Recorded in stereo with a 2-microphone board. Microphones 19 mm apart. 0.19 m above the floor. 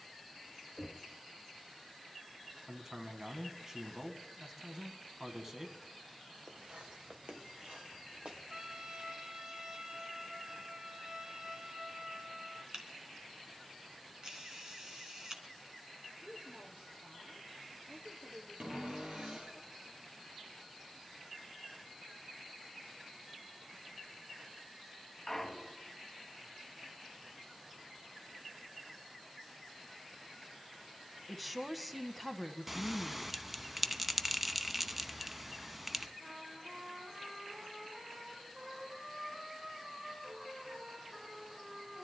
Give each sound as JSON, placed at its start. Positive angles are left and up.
{"t": 0.8, "sound": "knocking", "side_deg": 50, "distance_m": 2.0}
{"t": 2.7, "sound": "a man speaking", "side_deg": -25, "distance_m": 1.7}
{"t": 6.5, "sound": "footsteps", "side_deg": -80, "distance_m": 2.5}
{"t": 8.5, "sound": "a trumpet", "side_deg": -55, "distance_m": 1.6}
{"t": 12.7, "sound": "a camera shutter", "side_deg": -35, "distance_m": 2.5}
{"t": 16.2, "sound": "a woman speaking", "side_deg": -50, "distance_m": 4.0}
{"t": 18.6, "sound": "a cupboard door", "side_deg": -55, "distance_m": 3.0}
{"t": 25.3, "sound": "a clunk", "side_deg": 15, "distance_m": 1.1}
{"t": 31.3, "sound": "a woman speaking", "side_deg": -5, "distance_m": 1.1}
{"t": 32.7, "sound": "a bell", "side_deg": -5, "distance_m": 0.6}
{"t": 36.2, "sound": "a trumpet", "side_deg": -40, "distance_m": 9.5}